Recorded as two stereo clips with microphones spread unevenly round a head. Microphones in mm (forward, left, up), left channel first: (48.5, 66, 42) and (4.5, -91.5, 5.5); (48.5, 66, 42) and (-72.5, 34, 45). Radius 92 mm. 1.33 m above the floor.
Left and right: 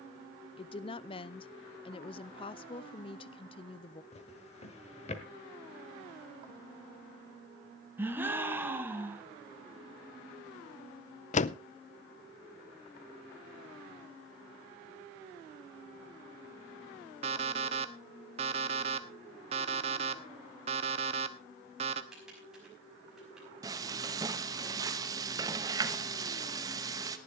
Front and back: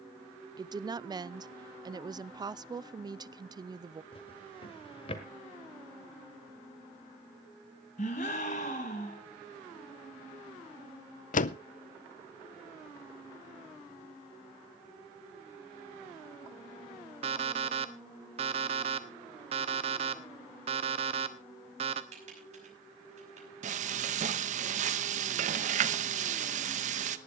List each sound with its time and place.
0.6 s a woman speaking: 140° left, 0.5 m
4.1 s a drawer: 50° left, 1.5 m
8.0 s a gasp: 20° right, 1.6 m
11.3 s a door slam: 35° left, 0.5 m
17.2 s an alarm clock: 165° right, 0.8 m
22.1 s typing on a keyboard: 165° left, 5.5 m
23.6 s frying: 175° left, 0.8 m